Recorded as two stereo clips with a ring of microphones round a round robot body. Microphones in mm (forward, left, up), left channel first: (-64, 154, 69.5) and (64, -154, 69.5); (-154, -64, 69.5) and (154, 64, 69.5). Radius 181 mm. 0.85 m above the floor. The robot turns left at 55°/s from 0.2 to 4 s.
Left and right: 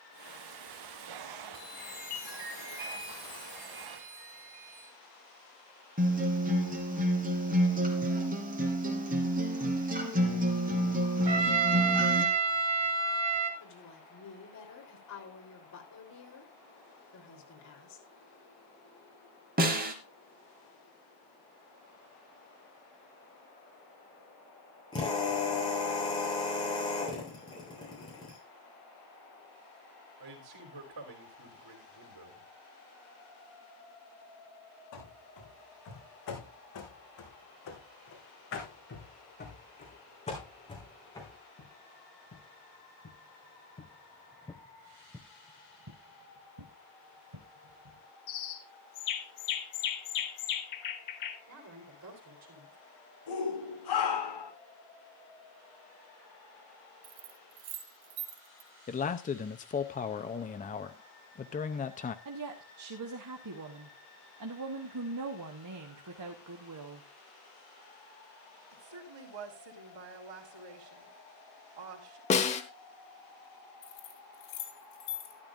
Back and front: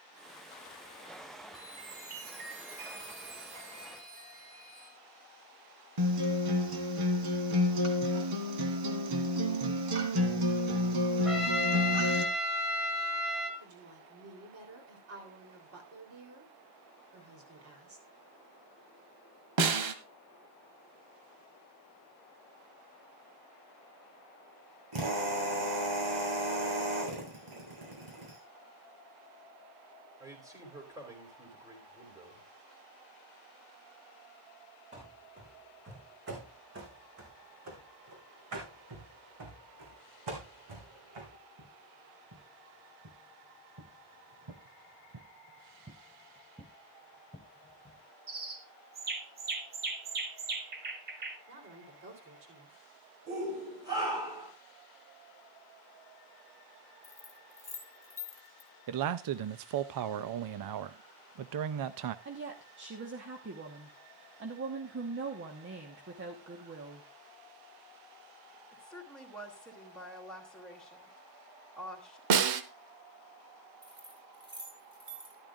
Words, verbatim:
I had seen her coming through the great window. Now learn the goats will change. It lasted in its full power only an hour, but during that time... And yet, she was a happy woman, and a woman whom no one named without goodwill. It certainly was sitting by a laceration. Ah,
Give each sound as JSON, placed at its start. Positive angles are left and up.
{"t": 1.5, "sound": "a chime", "azimuth_deg": 140, "distance_m": 5.0}
{"t": 6.0, "sound": "a guitar", "azimuth_deg": 0, "distance_m": 2.0}
{"t": 11.2, "sound": "a trumpet", "azimuth_deg": -65, "distance_m": 3.0}
{"t": 13.6, "sound": "a woman speaking", "azimuth_deg": 70, "distance_m": 3.5}
{"t": 19.6, "sound": "a snare drum", "azimuth_deg": -5, "distance_m": 1.4}
{"t": 24.9, "sound": "a drill", "azimuth_deg": 35, "distance_m": 6.5}
{"t": 30.2, "sound": "a man speaking", "azimuth_deg": -60, "distance_m": 3.5}
{"t": 34.9, "sound": "running footsteps", "azimuth_deg": 95, "distance_m": 4.5}
{"t": 41.6, "sound": "footsteps", "azimuth_deg": 60, "distance_m": 5.0}
{"t": 48.3, "sound": "a bird", "azimuth_deg": 85, "distance_m": 1.8}
{"t": 51.5, "sound": "a woman speaking", "azimuth_deg": -30, "distance_m": 4.0}
{"t": 53.3, "sound": "a shout", "azimuth_deg": 100, "distance_m": 6.0}
{"t": 57.0, "sound": "keys jangling", "azimuth_deg": -75, "distance_m": 1.4}
{"t": 58.9, "sound": "a man speaking", "azimuth_deg": 45, "distance_m": 0.6}
{"t": 62.2, "sound": "a woman speaking", "azimuth_deg": -35, "distance_m": 1.3}
{"t": 68.7, "sound": "a woman speaking", "azimuth_deg": -70, "distance_m": 3.0}
{"t": 72.3, "sound": "a snare drum", "azimuth_deg": 45, "distance_m": 0.9}
{"t": 73.8, "sound": "keys jangling", "azimuth_deg": 100, "distance_m": 3.0}